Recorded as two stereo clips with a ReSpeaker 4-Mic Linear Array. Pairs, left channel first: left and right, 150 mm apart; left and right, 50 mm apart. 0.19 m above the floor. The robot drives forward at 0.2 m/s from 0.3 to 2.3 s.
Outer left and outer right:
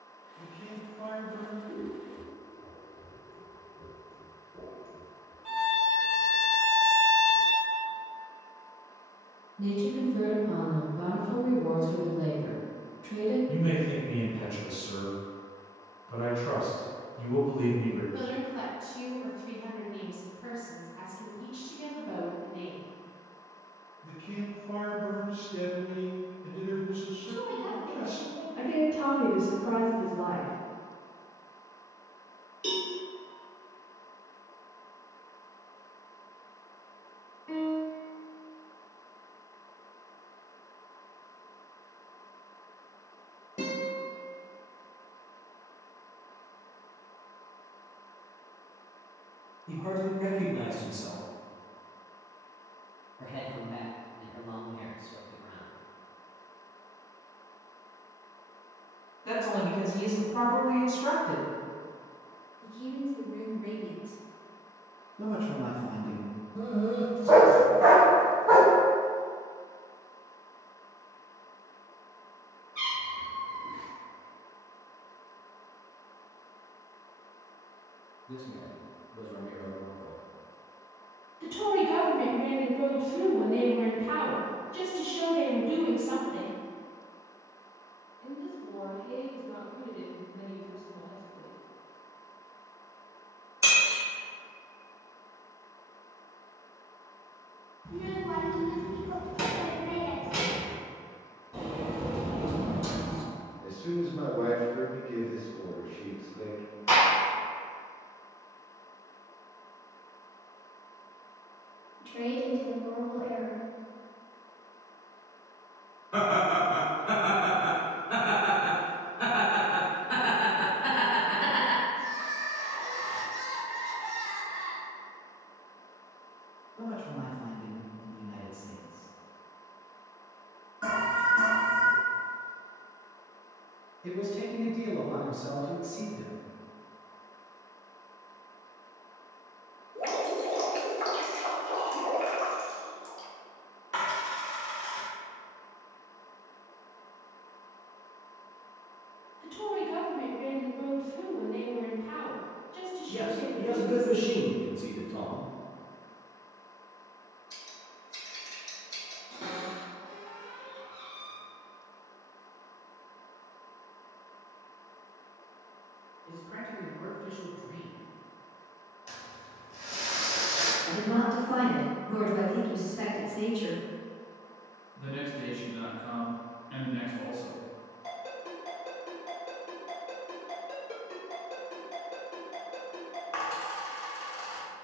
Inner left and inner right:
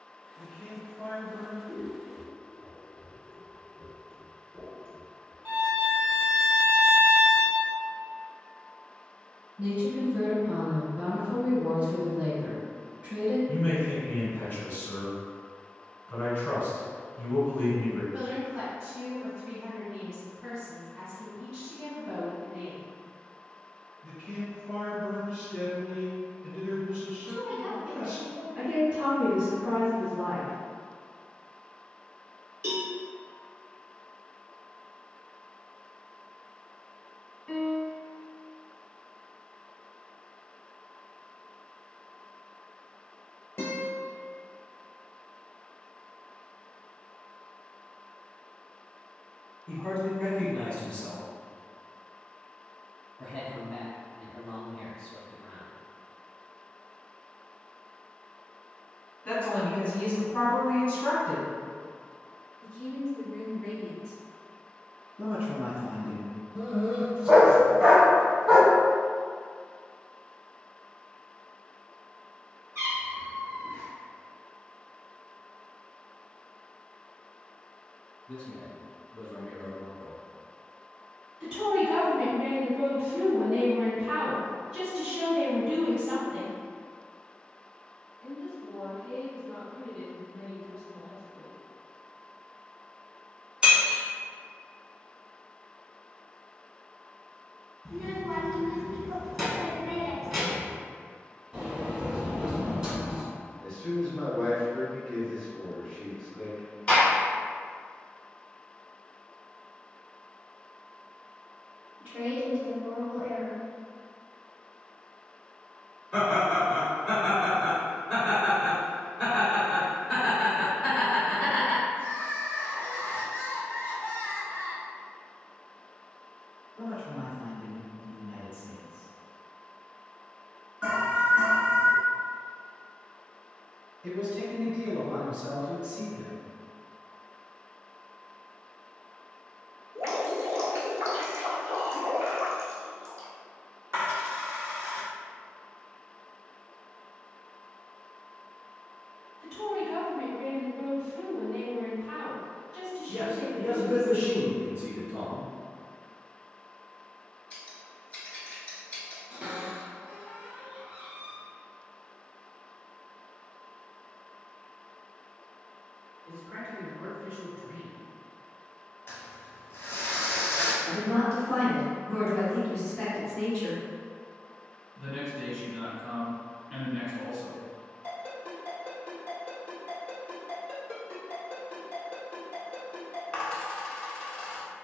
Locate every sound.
0.4 s a man speaking: 25° left (ahead or behind), 1.0 m; by 1.6 s 20° left (ahead or behind), 1.0 m
1.7 s scissors: 50° right (ahead or behind), 1.2 m
5.5 s a violin: 50° right (ahead or behind), 0.9 m
9.6 s a woman speaking: 35° right (ahead or behind), 1.6 m
13.5 s a man speaking: 40° left (ahead or behind), 1.2 m
18.1 s a woman speaking: 30° right (ahead or behind), 1.3 m
24.0 s a man speaking: 20° right (ahead or behind), 1.2 m
27.2 s a woman speaking: 25° right (ahead or behind), 1.5 m
28.6 s a woman speaking: 35° right (ahead or behind), 1.3 m
32.6 s a cowbell: 65° right (ahead or behind), 0.7 m
37.5 s a piano: 15° left (ahead or behind), 0.6 m
43.6 s a guitar: 55° left (ahead or behind), 0.9 m
49.7 s a man speaking: 25° left (ahead or behind), 1.3 m
53.2 s a man speaking: 15° left (ahead or behind), 1.0 m
59.2 s a woman speaking: 25° left (ahead or behind), 1.1 m
62.6 s a woman speaking: 10° left (ahead or behind), 1.3 m
65.2 s a man speaking: 45° right (ahead or behind), 1.6 m
66.5 s a dog barking: 20° right (ahead or behind), 0.6 m
72.8 s a cat meowing: 70° right (ahead or behind), 1.4 m
78.3 s a man speaking: 30° left (ahead or behind), 1.6 m
81.4 s a woman speaking: 15° right (ahead or behind), 1.4 m
88.2 s a woman speaking: centre (ahead or behind), 1.6 m
93.6 s breaking glass: 20° right (ahead or behind), 0.8 m
97.8 s a child speaking: 10° right (ahead or behind), 0.8 m
101.5 s a sliding door: 25° right (ahead or behind), 1.0 m
103.6 s a man speaking: 10° left (ahead or behind), 1.0 m
106.9 s a gunshot: 20° left (ahead or behind), 1.2 m
112.0 s a woman speaking: 45° right (ahead or behind), 1.4 m
116.1 s laughter: 10° right (ahead or behind), 1.6 m
121.9 s crying: 45° left (ahead or behind), 0.7 m
126.8 s a man speaking: 5° right (ahead or behind), 1.7 m
130.8 s an alarm: 30° right (ahead or behind), 1.0 m
134.0 s a man speaking: 30° right (ahead or behind), 2.0 m
139.9 s dripping: 80° right, 0.6 m
143.9 s a dropped coin: 65° right (ahead or behind), 1.3 m
149.4 s a woman speaking: 5° right (ahead or behind), 1.2 m
153.1 s a man speaking: 45° right (ahead or behind), 1.7 m
157.5 s scissors: 25° left (ahead or behind), 0.7 m
159.3 s a cupboard door: 30° right (ahead or behind), 1.7 m
166.3 s a man speaking: 40° right (ahead or behind), 1.9 m
169.1 s crumpling: 55° left (ahead or behind), 0.9 m
170.8 s a woman speaking: centre (ahead or behind), 1.8 m
175.0 s a man speaking: 5° right (ahead or behind), 1.0 m
178.0 s a ringtone: 55° right (ahead or behind), 1.8 m
183.3 s a dropped coin: 20° left (ahead or behind), 0.6 m